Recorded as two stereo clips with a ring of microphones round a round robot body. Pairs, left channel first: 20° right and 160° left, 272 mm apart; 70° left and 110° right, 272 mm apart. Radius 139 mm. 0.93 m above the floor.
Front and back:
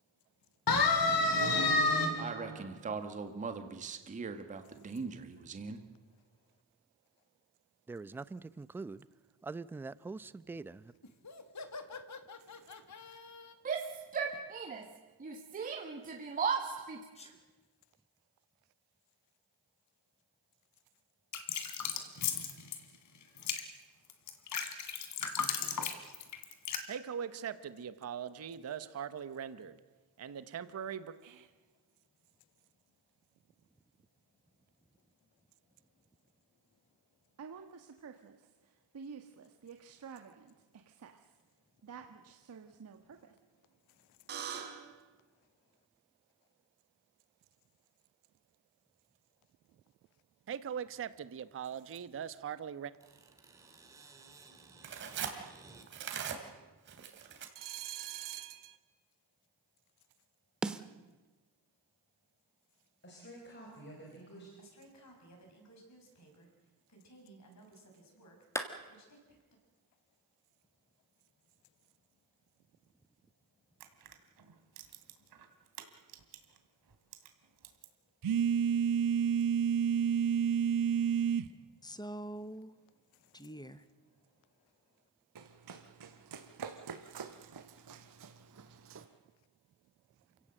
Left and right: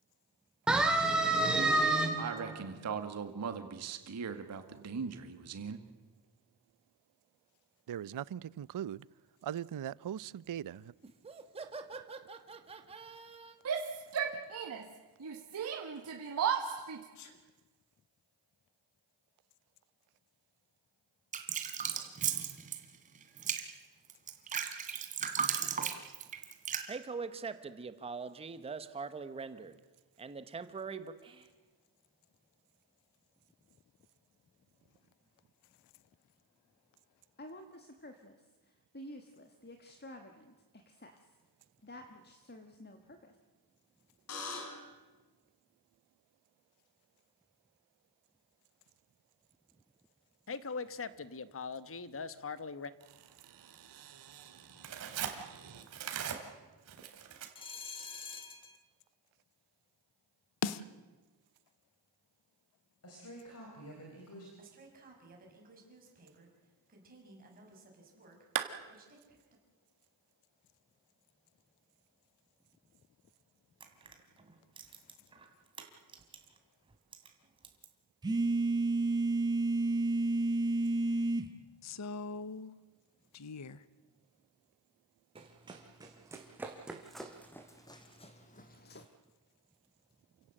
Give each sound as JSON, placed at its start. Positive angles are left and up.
{"t": 0.7, "sound": "a siren", "azimuth_deg": -25, "distance_m": 2.5}
{"t": 2.2, "sound": "a man speaking", "azimuth_deg": -140, "distance_m": 1.8}
{"t": 7.9, "sound": "a man speaking", "azimuth_deg": -120, "distance_m": 0.6}
{"t": 11.0, "sound": "laughter", "azimuth_deg": -45, "distance_m": 1.8}
{"t": 13.7, "sound": "a shout", "azimuth_deg": -145, "distance_m": 1.7}
{"t": 17.1, "sound": "a sneeze", "azimuth_deg": 45, "distance_m": 2.5}
{"t": 21.3, "sound": "dripping", "azimuth_deg": -50, "distance_m": 2.0}
{"t": 26.9, "sound": "a man speaking", "azimuth_deg": 180, "distance_m": 1.4}
{"t": 31.2, "sound": "whispering", "azimuth_deg": 175, "distance_m": 1.6}
{"t": 37.4, "sound": "a woman speaking", "azimuth_deg": 125, "distance_m": 1.5}
{"t": 44.3, "sound": "a buzzer", "azimuth_deg": 105, "distance_m": 3.0}
{"t": 50.5, "sound": "a man speaking", "azimuth_deg": 110, "distance_m": 1.0}
{"t": 53.0, "sound": "a squeak", "azimuth_deg": -125, "distance_m": 2.5}
{"t": 54.8, "sound": "tearing paper", "azimuth_deg": -150, "distance_m": 3.0}
{"t": 57.5, "sound": "a bell", "azimuth_deg": 140, "distance_m": 1.6}
{"t": 60.6, "sound": "a snare drum", "azimuth_deg": 70, "distance_m": 0.7}
{"t": 63.0, "sound": "a woman speaking", "azimuth_deg": 30, "distance_m": 4.5}
{"t": 64.6, "sound": "a woman speaking", "azimuth_deg": -55, "distance_m": 6.5}
{"t": 68.5, "sound": "a clap", "azimuth_deg": -105, "distance_m": 1.8}
{"t": 73.8, "sound": "crushing", "azimuth_deg": 175, "distance_m": 2.5}
{"t": 78.2, "sound": "a phone buzzing", "azimuth_deg": 170, "distance_m": 1.0}
{"t": 81.8, "sound": "a woman speaking", "azimuth_deg": 50, "distance_m": 0.7}
{"t": 85.3, "sound": "running footsteps", "azimuth_deg": 175, "distance_m": 3.0}